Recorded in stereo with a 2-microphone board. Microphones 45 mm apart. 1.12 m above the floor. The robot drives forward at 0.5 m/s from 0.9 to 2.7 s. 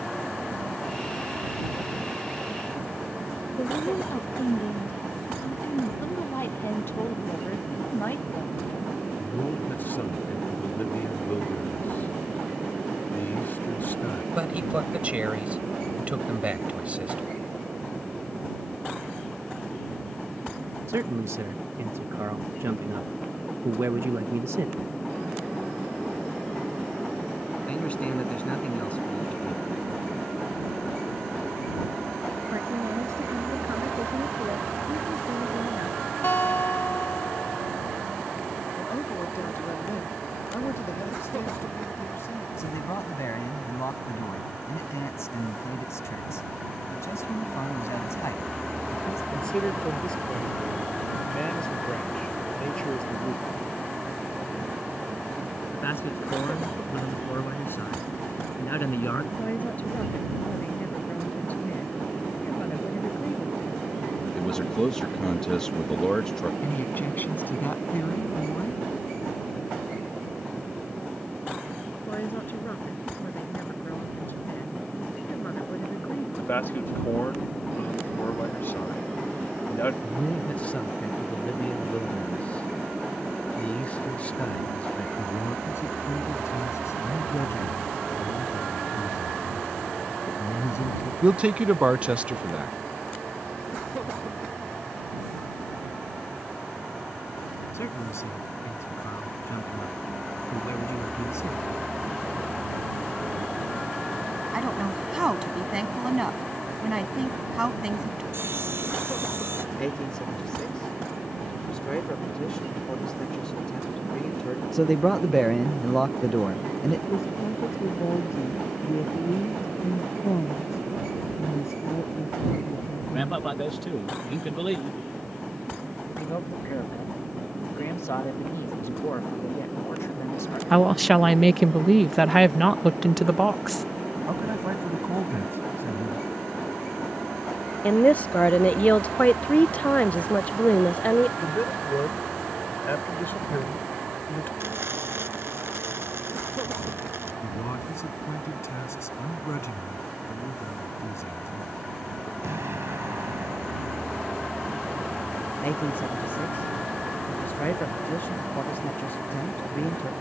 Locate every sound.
3.5 s a woman speaking: 55° left (ahead or behind)
6.0 s a woman speaking: 55° left (ahead or behind)
9.2 s a man speaking: 45° left (ahead or behind)
14.3 s a man speaking: 30° right (ahead or behind)
20.9 s a man speaking: 70° right (ahead or behind)
27.7 s a man speaking: 30° left (ahead or behind)
32.5 s a woman speaking: 80° right
36.2 s a guitar: 55° left (ahead or behind)
38.8 s a man speaking: 65° left (ahead or behind)
42.6 s a man speaking: 80° left
49.3 s a man speaking: 20° left (ahead or behind)
55.7 s a man speaking: 50° left (ahead or behind)
59.4 s a woman speaking: 35° left (ahead or behind)
64.3 s a man speaking: 15° left (ahead or behind)
66.6 s a woman speaking: 45° left (ahead or behind)
72.1 s a woman speaking: 45° left (ahead or behind)
76.4 s a man speaking: 50° left (ahead or behind)
80.0 s a man speaking: 30° left (ahead or behind)
85.2 s a man speaking: 75° left (ahead or behind)
91.2 s a man speaking: 30° right (ahead or behind)
97.7 s a man speaking: 70° left (ahead or behind)
104.5 s a woman speaking: 15° right (ahead or behind)
108.3 s sawing: 60° right (ahead or behind)
109.8 s a man speaking: 20° left (ahead or behind)
114.7 s a man speaking: 5° left (ahead or behind)
117.1 s a woman speaking: 85° left
123.0 s a man speaking: 5° left (ahead or behind)
126.1 s a man speaking: 70° left (ahead or behind)
130.7 s a woman speaking: centre (ahead or behind)
134.3 s a man speaking: 55° right (ahead or behind)
137.8 s a woman speaking: 30° left (ahead or behind)
141.4 s a man speaking: 50° left (ahead or behind)
144.6 s frying: 60° right (ahead or behind)
147.4 s a man speaking: 75° left (ahead or behind)
152.4 s an explosion: 70° right (ahead or behind)
155.6 s a man speaking: 45° left (ahead or behind)